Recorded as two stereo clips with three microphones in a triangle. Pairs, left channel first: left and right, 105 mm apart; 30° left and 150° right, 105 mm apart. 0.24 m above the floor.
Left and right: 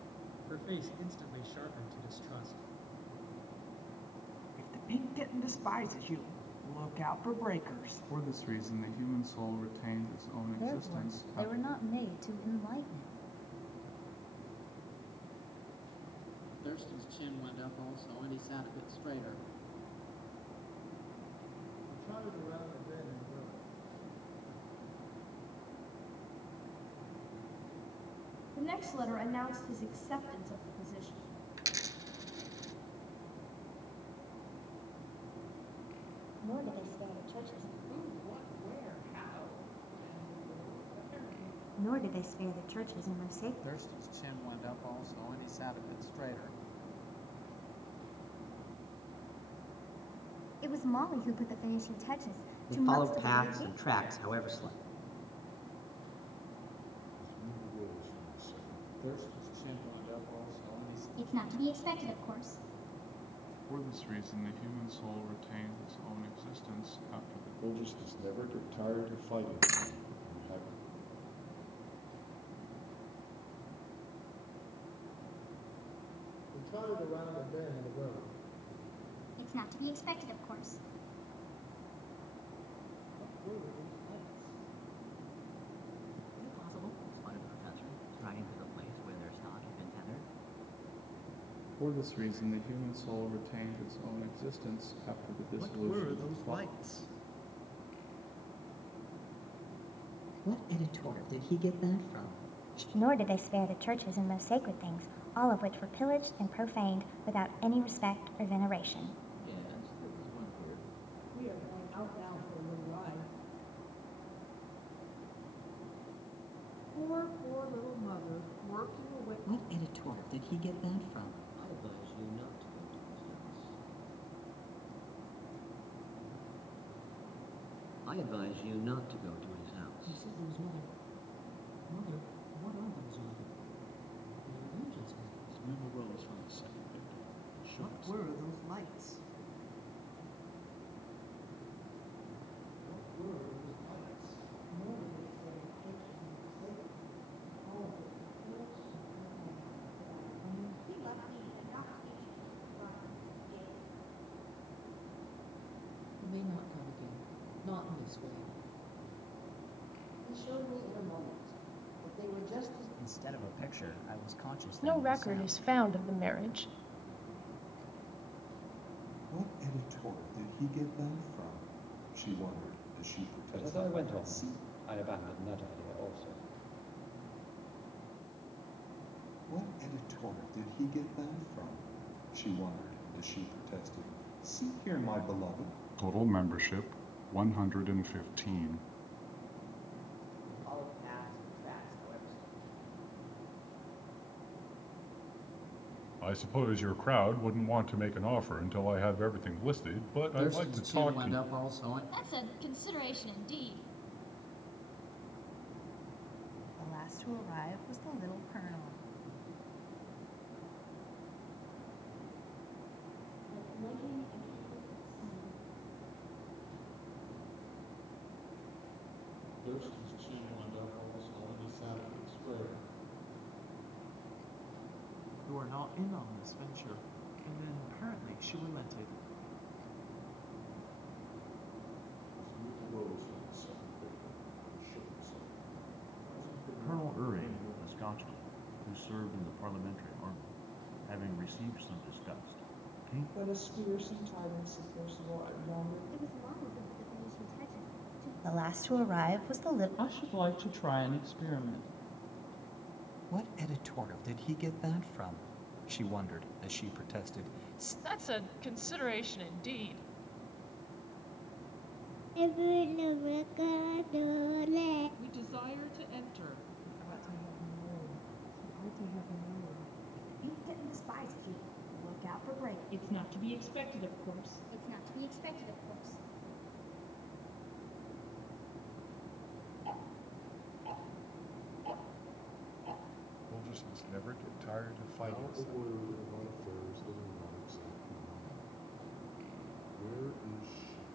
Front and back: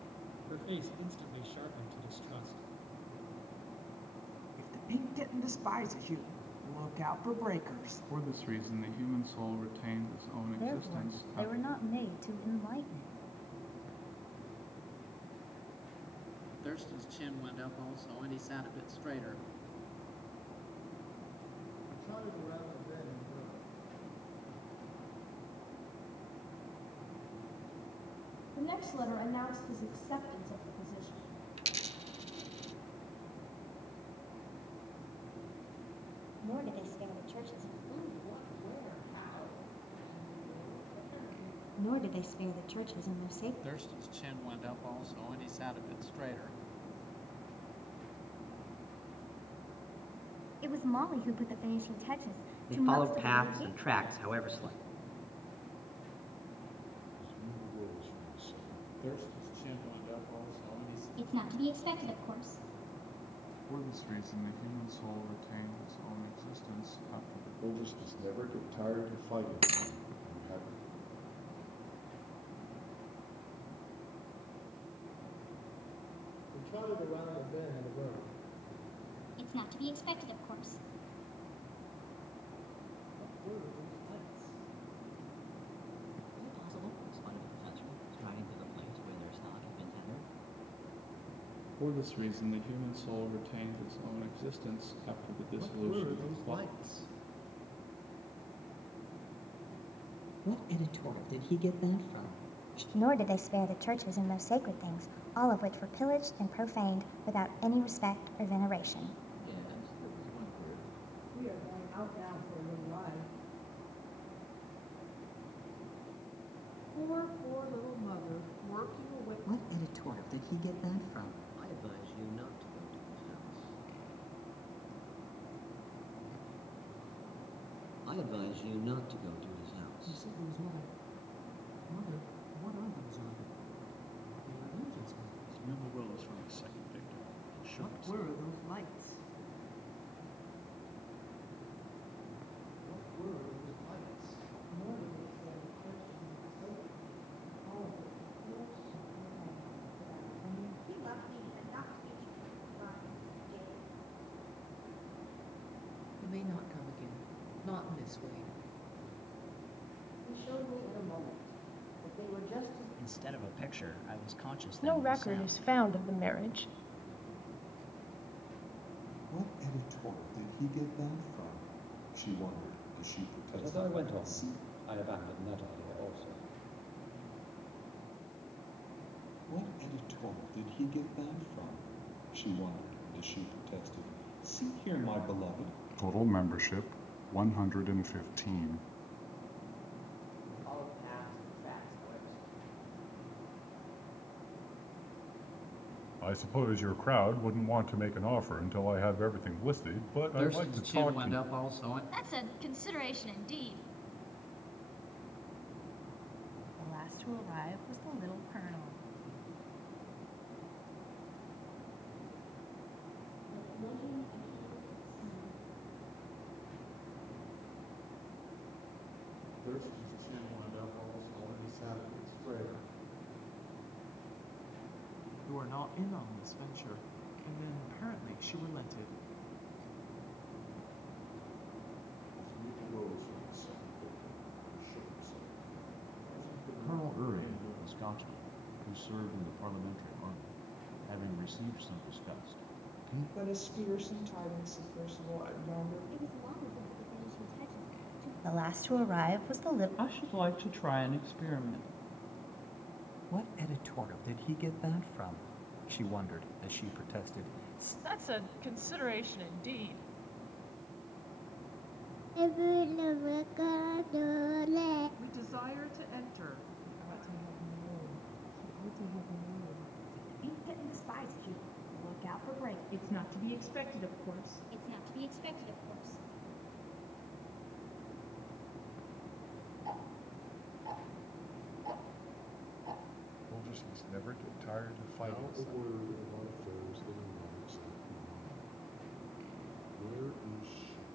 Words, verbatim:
Her face instantly sharpened to distrust. If the pink kitten despises you, look out for breakers. For this reason, the human soul retains its own Therefore, existence. They were not made to enlighten. Thurston's chin went up also, and he sat a bit straighter. He trotted around the bed and wrote. The next letter announced his acceptance of the position. Nor did they stand at churches. Who, what, where, how? Nor did they spare the churches and their safety. Thurston's chin went up also, and he sat a bit straighter. It was Molly who put the finishing touches. They to followed paths and tracks, however slight. Thurston's chin went up also, and he sat. It's not to be expected, of course. For this reason, the human soul retains its own existence after the Bulbous just never get tired of fighting. We trotted around the bend in the road. It's not to be expected, of course. What were those lights? Is it possible, in spite of the professor, striding to the place where their stock had been tethered? For this reason, the human soul retained its own existence after the dissolution of those lights. What editor did he get that from? Nor did they spare the churches and most sacred things, all of which were pillaged and profaned without any respect or veneration. Yes, there was one word. We are going out now for a little ride. Poor, poor little mother, working away. What editor did he get that from? I advise you not to go to his house. I advise you not to go to his house. He said to his mother, Mother, what are those mother? They are angels, mother. Smell arose from the second victim. What were those lights? What were those lights? Nor did they say the church and the sacred. All of it was He left me in an occupation for days. He may not come again. Not in this way. He showed me in a moment that they were just as... Instead of a picture, I was conscious that... No record is found of the marriage. What editor did he get that from? She wondered as she pretended. As I went on, I abandoned that idea also. What editor did he get that from? She wondered as she protested. See here, my beloved. Total membership, one hundred fifteen. All paths and tracks, however. I suppose your crowd wouldn't want to make an offer until I have everything listed, but I'd like to talk to you. Up also. That's a consideration indeed. The last to arrive was the little colonel. Thurston's chin went up also, and he sat a bit straighter. You are not in on this venture, and then apparently she relented. Colonel Uring, a Scotchman, who served in the parliamentary army, having received some disgust. Let us hear some tidings of Percival at yonder. It was long as if the finishing touches. The last to arrive was the little... I should like to try an experiment. What editorial did he get that from? She wondered as she protested. That's a consideration indeed. We desire to enter. You didn't despise you. Look out for break. It's not to be expected, of course. It's not to be expected, of course. Just never get tired of fighting. Not a word about affairs of the lives of Where is she?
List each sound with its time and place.
0.5 s a man speaking: 135° right, 3.5 m
4.6 s a woman speaking: 155° left, 1.9 m
8.1 s a man speaking: 140° left, 1.6 m
10.5 s a woman speaking: 70° left, 1.4 m
16.6 s a man speaking: 120° left, 3 m
21.9 s a man speaking: 25° right, 4 m
28.6 s a woman speaking: 5° left, 2.5 m
31.6 s a dropped coin: 145° right, 0.6 m
36.4 s a woman speaking: 135° right, 7 m
37.9 s a woman speaking: 20° right, 7.5 m
41.8 s a woman speaking: 25° left, 2.5 m
43.6 s a man speaking: 130° left, 1.5 m
50.6 s a woman speaking: 145° left, 1.6 m
52.7 s a man speaking: 135° left, 2.5 m
57.2 s a man speaking: 150° right, 4 m
59.0 s a man speaking: 35° right, 6 m
61.2 s a woman speaking: 135° right, 1.8 m
63.7 s a man speaking: 10° right, 2 m
67.6 s a man speaking: 110° right, 6 m
69.6 s a thud: 150° right, 0.6 m
76.5 s a man speaking: 45° left, 4.5 m
79.4 s a woman speaking: 35° left, 2 m
83.2 s a man speaking: 130° right, 7 m
86.4 s a man speaking: 155° right, 3 m
91.8 s a man speaking: 150° right, 4.5 m
95.6 s a man speaking: 175° left, 2.5 m
100.5 s a man speaking: 45° left, 3.5 m
102.9 s a woman speaking: 40° left, 1.0 m
109.4 s a man speaking: 55° left, 3.5 m
111.3 s a woman speaking: 90° right, 6 m
117.0 s a woman speaking: 55° left, 3 m
119.5 s a man speaking: 80° left, 3 m
121.6 s a man speaking: 70° right, 3 m
128.1 s a man speaking: 165° right, 3 m
130.1 s a man speaking: 105° right, 2.5 m
135.5 s a man speaking: 110° left, 3 m
137.8 s a man speaking: 35° right, 2.5 m
142.8 s a man speaking: 55° right, 9.5 m
144.7 s a woman speaking: 50° right, 8.5 m
150.9 s a woman speaking: 115° right, 10 m
156.2 s a woman speaking: 55° right, 4 m
160.2 s a man speaking: 45° right, 9 m
163.0 s a man speaking: 105° left, 1.7 m
164.8 s a woman speaking: 20° right, 1.0 m
169.3 s a man speaking: 30° right, 5 m
173.5 s a man speaking: 170° right, 5.5 m
179.5 s a man speaking: 30° left, 5 m
186.0 s a man speaking: 25° right, 1.3 m
190.5 s a man speaking: 30° right, 8.5 m
196.2 s a man speaking: 30° left, 1.2 m
200.4 s a man speaking: 45° right, 2.5 m
202.1 s a woman speaking: 110° left, 1.9 m
206.8 s a woman speaking: 145° left, 1.9 m
213.5 s a woman speaking: 10° right, 7 m
219.6 s a man speaking: 90° right, 7.5 m
225.5 s a woman speaking: 30° right, 1.9 m
232.4 s a man speaking: 30° right, 7.5 m
236.8 s a man speaking: 150° right, 1.3 m
243.3 s a woman speaking: 65° right, 6 m
246.1 s a woman speaking: 150° right, 4.5 m
248.4 s a woman speaking: 115° right, 1.3 m
250.0 s a woman speaking: 95° left, 1.2 m
253.3 s a man speaking: 15° left, 0.9 m
258.0 s a woman speaking: 170° left, 1.0 m
262.4 s singing: 100° right, 0.5 m
265.2 s a woman speaking: 90° right, 2 m
266.9 s a woman speaking: 155° left, 6 m
270.2 s a woman speaking: 35° right, 1.7 m
272.9 s a woman speaking: 95° left, 2.5 m
274.7 s a woman speaking: 150° right, 4 m
279.9 s ticking: 100° right, 2.5 m
283.5 s a man speaking: 25° right, 1.4 m
285.2 s a man speaking: 155° right, 6 m